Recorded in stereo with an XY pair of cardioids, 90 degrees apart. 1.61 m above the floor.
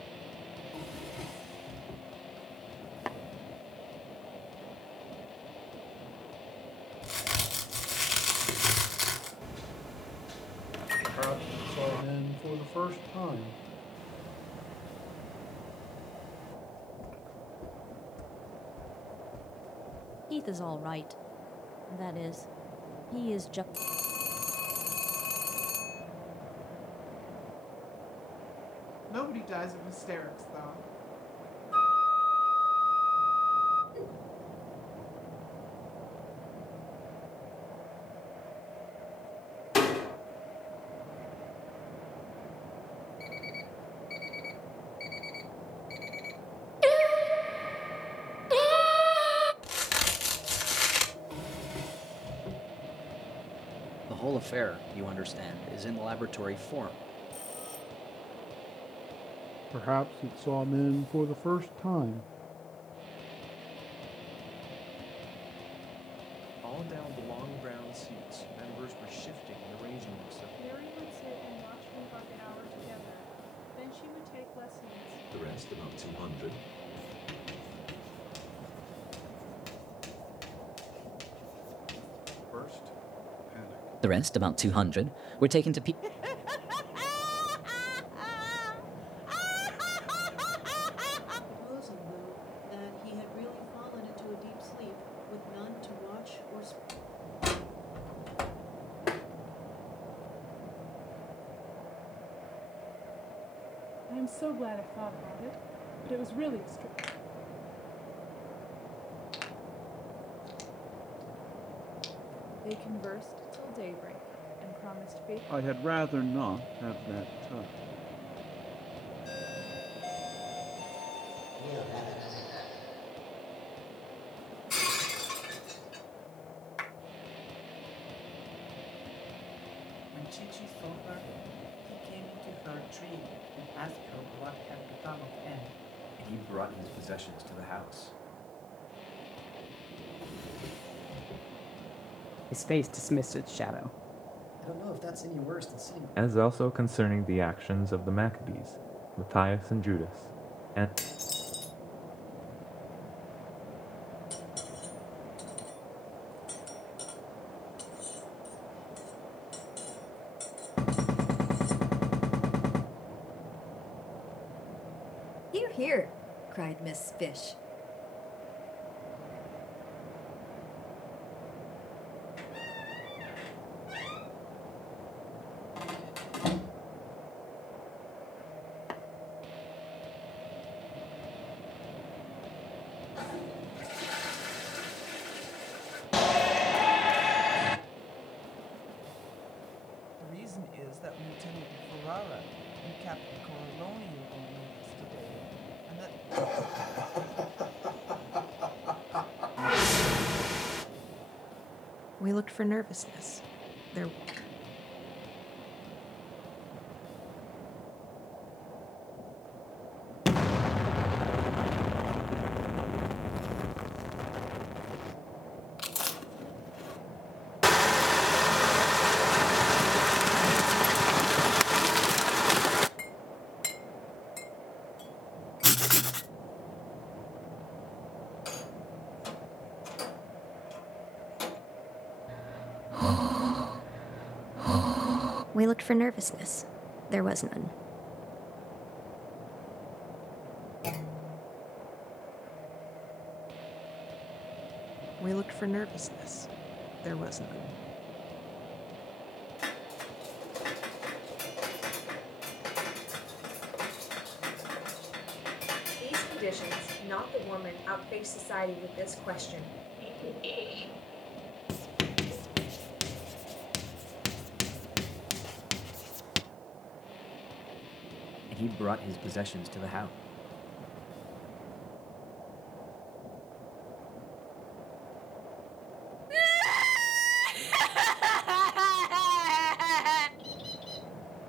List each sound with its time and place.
0.6 s a drawer: 55° left, 3.5 m
3.1 s tapping: 15° left, 0.7 m
7.0 s a crack: 55° left, 3.5 m
9.4 s a microwave: 25° left, 1.6 m
11.0 s a man speaking: 60° left, 3 m
13.9 s a hiss: 65° left, 4.5 m
16.6 s footsteps: 70° left, 6.5 m
20.3 s a woman speaking: 25° left, 0.7 m
23.7 s a phone ringing: 65° left, 3 m
29.1 s a woman speaking: 50° left, 3 m
31.7 s a flute: 15° left, 1.7 m
33.9 s a giggle: 60° left, 4.5 m
39.7 s a door slam: 60° left, 3 m
43.2 s an alarm clock: 70° left, 5 m
46.8 s singing: straight ahead, 0.6 m
49.6 s a crack: 65° left, 3 m
51.1 s a drawer: 55° left, 3.5 m
54.1 s a man speaking: straight ahead, 1.4 m
57.3 s a bell: 50° left, 2.5 m
59.7 s a man speaking: 5° right, 0.7 m
66.6 s a man speaking: 45° left, 1.8 m
70.6 s a woman speaking: 65° left, 3.5 m
75.3 s a man speaking: 60° left, 3 m
77.0 s writing: 65° left, 4.5 m
82.5 s a man speaking: 60° left, 2 m
84.0 s a man speaking: 45° right, 0.5 m
86.0 s laughter: 15° left, 1.0 m
91.5 s a woman speaking: 60° left, 4.5 m
96.9 s a door slam: 55° left, 3 m
99.1 s tapping: 70° left, 1.9 m
104.1 s a woman speaking: straight ahead, 1.5 m
107.0 s a pop: 70° left, 3 m
112.6 s a woman speaking: 40° left, 2 m
115.5 s a woman speaking: 25° right, 0.7 m
119.2 s a doorbell: 70° left, 5 m
124.7 s breaking glass: 65° left, 5.5 m
126.8 s a clap: 70° left, 5.5 m
130.1 s a man speaking: 60° left, 3.5 m
136.2 s a man speaking: 60° left, 4 m
140.1 s a drawer: 50° left, 3 m
142.5 s a man speaking: 15° left, 0.5 m
144.6 s a man speaking: 60° left, 3.5 m
146.2 s a man speaking: 10° right, 0.7 m
151.0 s dishes clattering: 60° left, 2 m
154.3 s cutlery clinking: 50° left, 2.5 m
160.8 s a gunshot: 45° left, 2 m
165.5 s a woman speaking: 45° left, 1.8 m
172.4 s a squeak: 65° left, 5 m
178.9 s tapping: 50° left, 2.0 m
183.2 s a toilet flushing: 65° left, 6 m
186.1 s a shout: 50° left, 2 m
190.2 s a woman speaking: 30° right, 1.7 m
196.3 s laughter: 65° left, 3.5 m
199.6 s a whoosh: 30° left, 1.8 m
202.2 s a woman speaking: 20° left, 1.2 m
204.2 s cutlery clinking: 60° left, 5 m
210.2 s an explosion: 25° left, 0.5 m
215.8 s chewing: 50° left, 1.9 m
217.6 s crushing: 10° left, 0.6 m
223.0 s a clink: 70° left, 6 m
225.6 s writing: 15° left, 0.6 m
228.4 s a rattle: 65° left, 2.5 m
232.3 s breathing: 25° right, 0.7 m
235.5 s a woman speaking: straight ahead, 0.7 m
240.8 s a clunk: 60° left, 1.3 m
245.2 s a woman speaking: 30° left, 0.7 m
249.6 s dishes clattering: 65° left, 4.5 m
256.0 s a woman speaking: 65° left, 6.5 m
259.9 s a squeak: 40° left, 2 m
261.7 s writing: 45° left, 0.6 m
268.5 s a man speaking: 35° left, 1.1 m
276.3 s crying: 65° right, 0.7 m
280.4 s a bird: 60° left, 5 m